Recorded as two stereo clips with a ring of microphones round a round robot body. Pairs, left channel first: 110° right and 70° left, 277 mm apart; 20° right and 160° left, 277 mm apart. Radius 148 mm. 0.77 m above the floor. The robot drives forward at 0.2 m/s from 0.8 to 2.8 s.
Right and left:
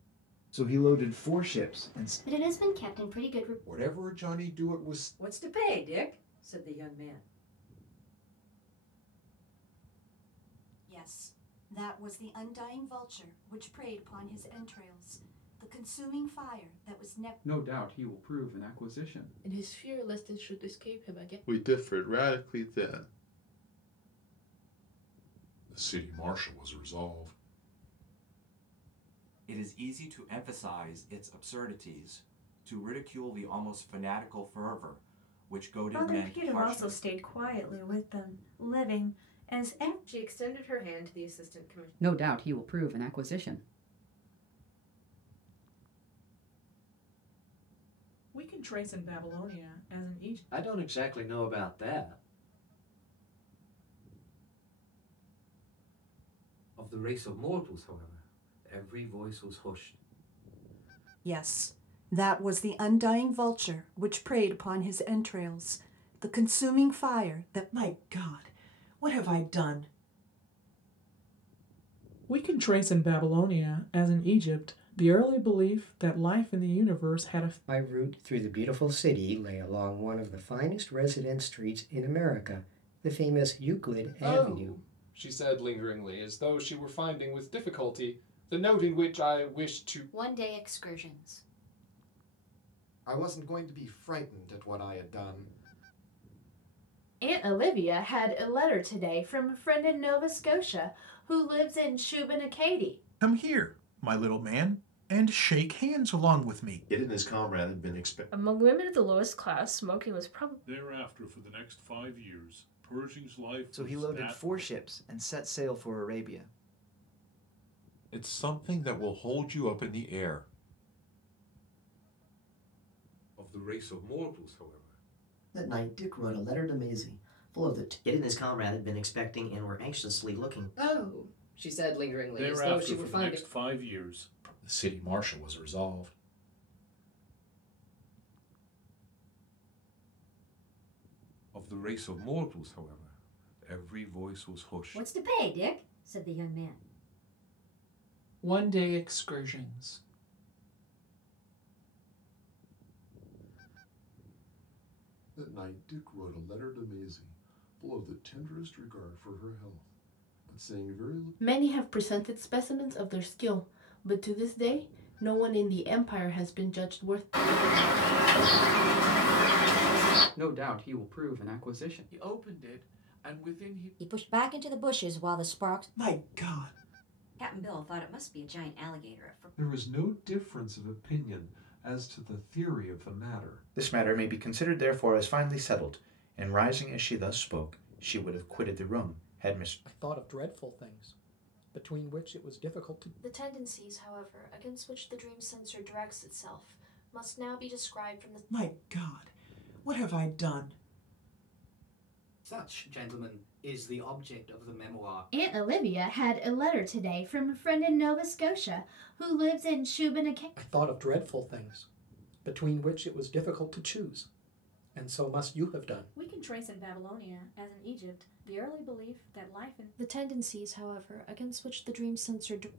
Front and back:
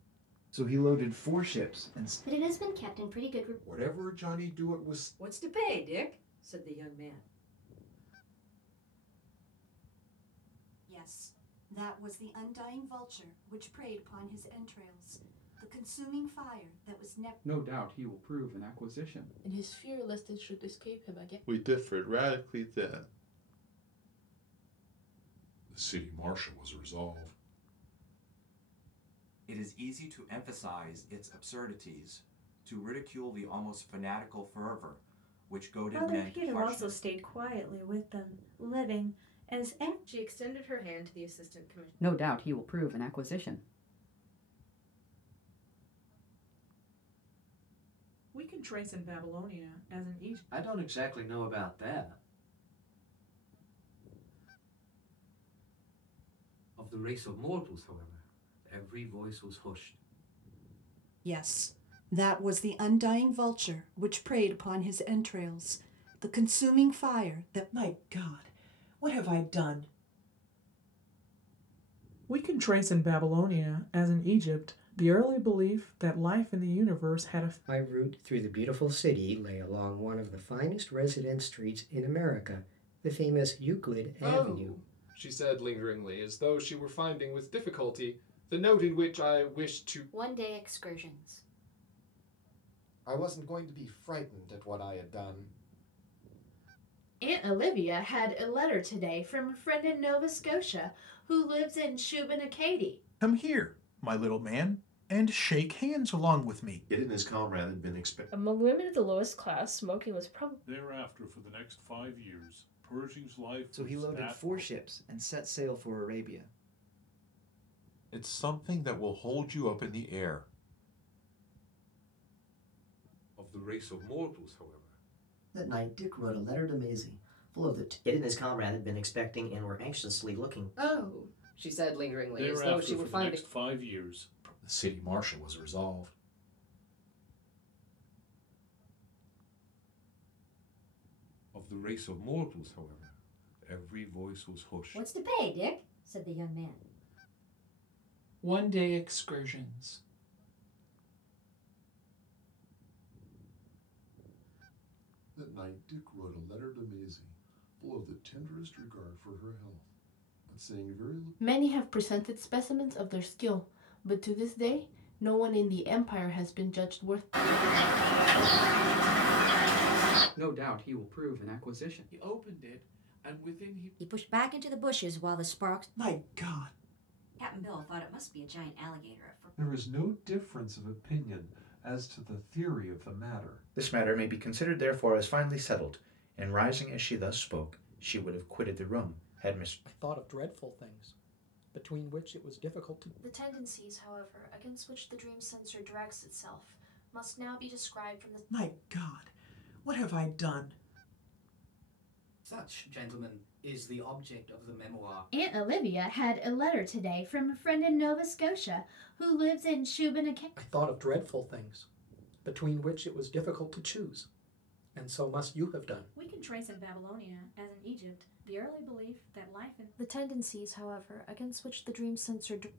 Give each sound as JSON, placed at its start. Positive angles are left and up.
{"t": 0.5, "sound": "a man speaking", "azimuth_deg": -165, "distance_m": 0.7}
{"t": 2.3, "sound": "a woman speaking", "azimuth_deg": -145, "distance_m": 1.3}
{"t": 3.7, "sound": "a man speaking", "azimuth_deg": 125, "distance_m": 0.7}
{"t": 5.2, "sound": "a woman speaking", "azimuth_deg": -145, "distance_m": 1.5}
{"t": 10.9, "sound": "a woman speaking", "azimuth_deg": 175, "distance_m": 1.9}
{"t": 17.4, "sound": "a man speaking", "azimuth_deg": -150, "distance_m": 0.7}
{"t": 19.4, "sound": "a woman speaking", "azimuth_deg": -85, "distance_m": 1.1}
{"t": 21.5, "sound": "a man speaking", "azimuth_deg": -155, "distance_m": 0.6}
{"t": 25.7, "sound": "a man speaking", "azimuth_deg": 180, "distance_m": 1.3}
{"t": 29.5, "sound": "a man speaking", "azimuth_deg": 120, "distance_m": 1.3}
{"t": 35.9, "sound": "a woman speaking", "azimuth_deg": -135, "distance_m": 1.1}
{"t": 40.1, "sound": "a woman speaking", "azimuth_deg": 165, "distance_m": 1.3}
{"t": 42.0, "sound": "a man speaking", "azimuth_deg": 55, "distance_m": 0.6}
{"t": 48.3, "sound": "a woman speaking", "azimuth_deg": -145, "distance_m": 1.3}
{"t": 50.5, "sound": "a man speaking", "azimuth_deg": -175, "distance_m": 1.5}
{"t": 56.8, "sound": "a man speaking", "azimuth_deg": 165, "distance_m": 1.9}
{"t": 61.2, "sound": "a woman speaking", "azimuth_deg": 140, "distance_m": 0.5}
{"t": 67.7, "sound": "a woman speaking", "azimuth_deg": 110, "distance_m": 1.0}
{"t": 72.3, "sound": "a woman speaking", "azimuth_deg": -145, "distance_m": 0.6}
{"t": 77.7, "sound": "a man speaking", "azimuth_deg": 115, "distance_m": 0.7}
{"t": 84.2, "sound": "a man speaking", "azimuth_deg": -55, "distance_m": 1.0}
{"t": 90.1, "sound": "a woman speaking", "azimuth_deg": -120, "distance_m": 0.9}
{"t": 93.1, "sound": "a man speaking", "azimuth_deg": -95, "distance_m": 0.8}
{"t": 97.2, "sound": "a woman speaking", "azimuth_deg": -35, "distance_m": 1.0}
{"t": 103.2, "sound": "a man speaking", "azimuth_deg": 70, "distance_m": 0.5}
{"t": 106.9, "sound": "a man speaking", "azimuth_deg": -165, "distance_m": 1.2}
{"t": 108.3, "sound": "a woman speaking", "azimuth_deg": 95, "distance_m": 0.6}
{"t": 110.7, "sound": "a man speaking", "azimuth_deg": 90, "distance_m": 0.8}
{"t": 113.7, "sound": "a man speaking", "azimuth_deg": 155, "distance_m": 0.6}
{"t": 118.1, "sound": "a man speaking", "azimuth_deg": -70, "distance_m": 0.5}
{"t": 123.4, "sound": "a man speaking", "azimuth_deg": -115, "distance_m": 1.0}
{"t": 125.5, "sound": "a man speaking", "azimuth_deg": 170, "distance_m": 2.0}
{"t": 128.1, "sound": "a man speaking", "azimuth_deg": -120, "distance_m": 1.6}
{"t": 130.8, "sound": "a man speaking", "azimuth_deg": -125, "distance_m": 1.0}
{"t": 132.4, "sound": "a man speaking", "azimuth_deg": 135, "distance_m": 0.9}
{"t": 134.6, "sound": "a man speaking", "azimuth_deg": -90, "distance_m": 1.1}
{"t": 141.5, "sound": "a man speaking", "azimuth_deg": -25, "distance_m": 0.6}
{"t": 144.9, "sound": "a woman speaking", "azimuth_deg": 90, "distance_m": 0.8}
{"t": 148.4, "sound": "a woman speaking", "azimuth_deg": -175, "distance_m": 1.0}
{"t": 155.4, "sound": "a man speaking", "azimuth_deg": 160, "distance_m": 1.5}
{"t": 161.4, "sound": "a woman speaking", "azimuth_deg": -70, "distance_m": 0.9}
{"t": 167.3, "sound": "a bird", "azimuth_deg": -160, "distance_m": 1.7}
{"t": 170.4, "sound": "a man speaking", "azimuth_deg": 150, "distance_m": 1.0}
{"t": 172.1, "sound": "a woman speaking", "azimuth_deg": 150, "distance_m": 1.1}
{"t": 174.0, "sound": "a woman speaking", "azimuth_deg": 135, "distance_m": 0.5}
{"t": 176.0, "sound": "a woman speaking", "azimuth_deg": -130, "distance_m": 1.5}
{"t": 177.4, "sound": "a woman speaking", "azimuth_deg": 160, "distance_m": 1.6}
{"t": 179.6, "sound": "a man speaking", "azimuth_deg": -120, "distance_m": 1.1}
{"t": 183.8, "sound": "a man speaking", "azimuth_deg": 115, "distance_m": 0.8}
{"t": 189.8, "sound": "a man speaking", "azimuth_deg": -65, "distance_m": 0.5}
{"t": 193.2, "sound": "a woman speaking", "azimuth_deg": 175, "distance_m": 1.6}
{"t": 198.5, "sound": "a woman speaking", "azimuth_deg": -45, "distance_m": 1.0}
{"t": 202.4, "sound": "a man speaking", "azimuth_deg": -175, "distance_m": 1.5}
{"t": 205.3, "sound": "a woman speaking", "azimuth_deg": 30, "distance_m": 0.7}
{"t": 210.6, "sound": "a man speaking", "azimuth_deg": 120, "distance_m": 1.0}
{"t": 216.2, "sound": "a woman speaking", "azimuth_deg": 175, "distance_m": 1.2}
{"t": 220.0, "sound": "a woman speaking", "azimuth_deg": 50, "distance_m": 0.6}